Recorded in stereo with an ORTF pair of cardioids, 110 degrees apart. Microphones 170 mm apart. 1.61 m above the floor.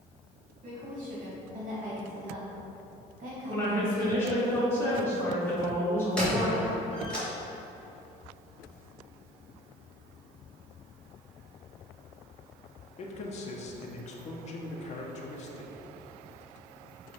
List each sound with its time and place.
0.6 s a woman speaking: 45° right, 1.3 m
3.5 s a woman speaking: 15° left, 1.7 m
6.2 s a squeak: 5° left, 1.6 m
13.0 s a man speaking: 40° left, 0.7 m